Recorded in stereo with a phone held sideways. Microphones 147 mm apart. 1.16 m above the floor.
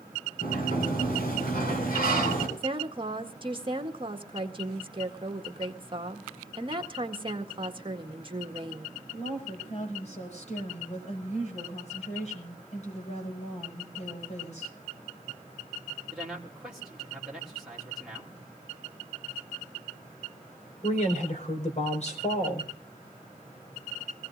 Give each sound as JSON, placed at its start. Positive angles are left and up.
{"t": 0.4, "sound": "a sliding door", "side_deg": 80, "distance_m": 7.0}
{"t": 2.6, "sound": "a woman speaking", "side_deg": -35, "distance_m": 1.7}
{"t": 9.1, "sound": "a woman speaking", "side_deg": 50, "distance_m": 6.5}
{"t": 16.1, "sound": "a man speaking", "side_deg": 0, "distance_m": 3.5}
{"t": 20.8, "sound": "a woman speaking", "side_deg": 50, "distance_m": 4.5}